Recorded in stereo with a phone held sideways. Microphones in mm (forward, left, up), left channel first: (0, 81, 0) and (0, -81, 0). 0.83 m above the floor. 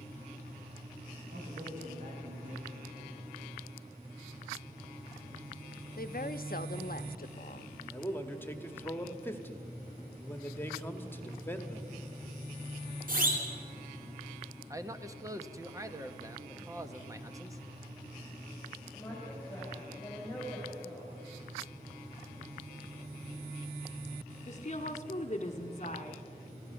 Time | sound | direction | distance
1.3 | a man speaking | 60° right (ahead or behind) | 7 m
6.0 | a woman speaking | 65° left (ahead or behind) | 0.9 m
7.9 | a man speaking | 10° left (ahead or behind) | 1.5 m
13.1 | a siren | 60° right (ahead or behind) | 2.5 m
14.7 | a man speaking | 20° right (ahead or behind) | 1.0 m
18.9 | a woman speaking | 10° left (ahead or behind) | 6.5 m
24.5 | a woman speaking | 45° left (ahead or behind) | 1.7 m